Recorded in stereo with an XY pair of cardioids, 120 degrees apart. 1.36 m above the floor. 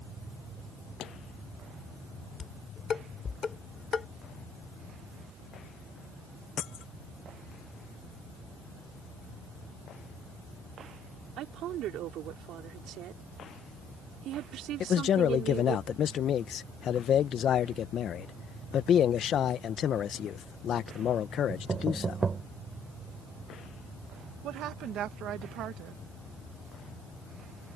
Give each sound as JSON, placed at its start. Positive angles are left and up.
{"t": 1.0, "sound": "a pop", "azimuth_deg": 65}
{"t": 2.4, "sound": "dishes clattering", "azimuth_deg": 30}
{"t": 6.6, "sound": "breaking glass", "azimuth_deg": 55}
{"t": 11.4, "sound": "a woman speaking", "azimuth_deg": -70}
{"t": 14.8, "sound": "a man speaking", "azimuth_deg": 50}
{"t": 21.5, "sound": "knocking", "azimuth_deg": -30}
{"t": 24.4, "sound": "a woman speaking", "azimuth_deg": -70}